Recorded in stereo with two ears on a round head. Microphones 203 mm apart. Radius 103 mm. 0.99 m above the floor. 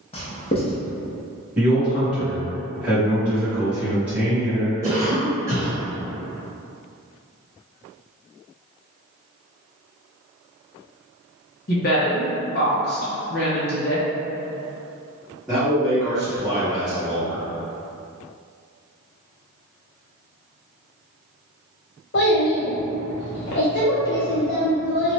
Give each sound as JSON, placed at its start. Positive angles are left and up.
{"t": 0.1, "sound": "writing", "side_deg": 30, "distance_m": 0.6}
{"t": 1.6, "sound": "a man speaking", "side_deg": -5, "distance_m": 1.6}
{"t": 4.8, "sound": "a cough", "side_deg": -15, "distance_m": 1.6}
{"t": 11.7, "sound": "a woman speaking", "side_deg": 45, "distance_m": 0.5}
{"t": 15.5, "sound": "a man speaking", "side_deg": -5, "distance_m": 1.5}
{"t": 22.1, "sound": "a child speaking", "side_deg": 50, "distance_m": 0.5}